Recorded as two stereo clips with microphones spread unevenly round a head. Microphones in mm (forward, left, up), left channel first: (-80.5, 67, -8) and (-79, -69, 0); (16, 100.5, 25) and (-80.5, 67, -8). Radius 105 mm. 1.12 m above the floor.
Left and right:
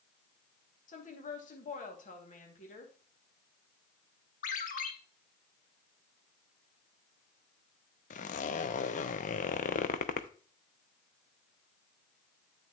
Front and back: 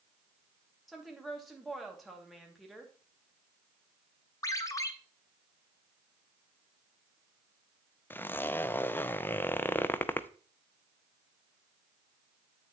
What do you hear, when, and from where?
0.9 s a woman speaking: 115° left, 2.5 m
4.4 s a ringtone: 60° left, 0.9 m
8.1 s a zipper: 75° left, 0.5 m